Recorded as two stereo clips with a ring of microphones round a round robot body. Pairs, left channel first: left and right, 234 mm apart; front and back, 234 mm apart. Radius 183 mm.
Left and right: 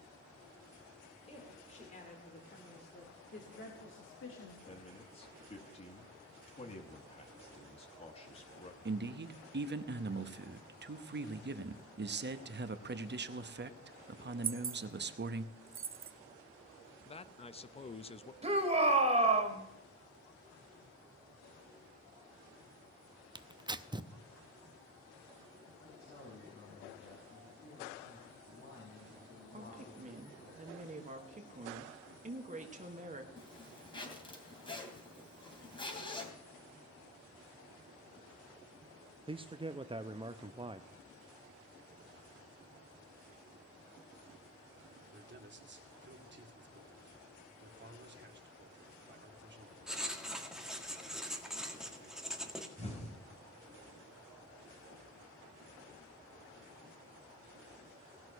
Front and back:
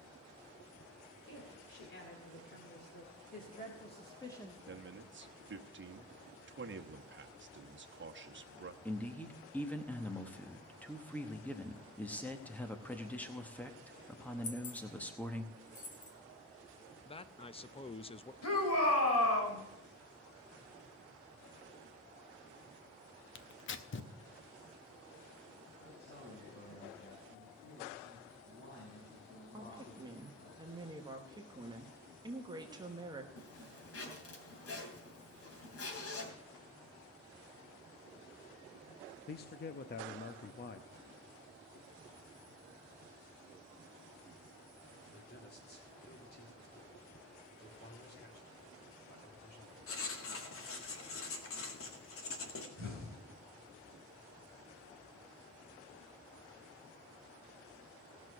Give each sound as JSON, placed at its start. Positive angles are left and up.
{"t": 1.3, "sound": "a woman speaking", "azimuth_deg": 25, "distance_m": 2.5}
{"t": 4.7, "sound": "a man speaking", "azimuth_deg": 150, "distance_m": 1.1}
{"t": 8.8, "sound": "a man speaking", "azimuth_deg": -80, "distance_m": 0.9}
{"t": 14.4, "sound": "keys jangling", "azimuth_deg": -60, "distance_m": 0.8}
{"t": 17.1, "sound": "a man speaking", "azimuth_deg": 45, "distance_m": 0.6}
{"t": 18.4, "sound": "a shout", "azimuth_deg": -25, "distance_m": 3.0}
{"t": 23.4, "sound": "tearing paper", "azimuth_deg": -20, "distance_m": 0.8}
{"t": 25.8, "sound": "a man speaking", "azimuth_deg": 45, "distance_m": 5.5}
{"t": 29.5, "sound": "a woman speaking", "azimuth_deg": -120, "distance_m": 1.2}
{"t": 33.4, "sound": "a zipper", "azimuth_deg": 20, "distance_m": 3.0}
{"t": 39.3, "sound": "a man speaking", "azimuth_deg": -25, "distance_m": 0.6}
{"t": 45.1, "sound": "a man speaking", "azimuth_deg": -50, "distance_m": 2.0}
{"t": 49.9, "sound": "writing", "azimuth_deg": 0, "distance_m": 1.9}
{"t": 52.8, "sound": "an explosion", "azimuth_deg": 30, "distance_m": 4.5}